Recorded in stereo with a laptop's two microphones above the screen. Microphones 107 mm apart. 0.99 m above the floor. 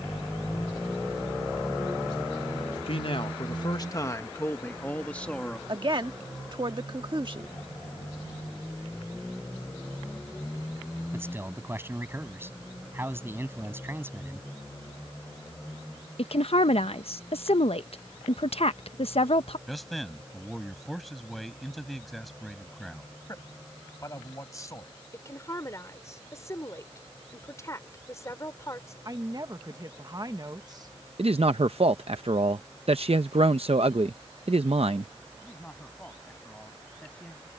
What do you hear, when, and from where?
2.9 s a man speaking: 55° left (ahead or behind); by 5.6 s 5° left (ahead or behind)
5.7 s a woman speaking: 50° right (ahead or behind)
11.1 s a man speaking: 20° right (ahead or behind)
16.2 s a woman speaking: 65° left (ahead or behind)
19.7 s a man speaking: centre (ahead or behind)
23.3 s a man speaking: 30° left (ahead or behind)
25.1 s a woman speaking: 30° left (ahead or behind)
29.1 s a woman speaking: 40° right (ahead or behind)
31.2 s a man speaking: 65° right (ahead or behind)
35.4 s a man speaking: 10° left (ahead or behind)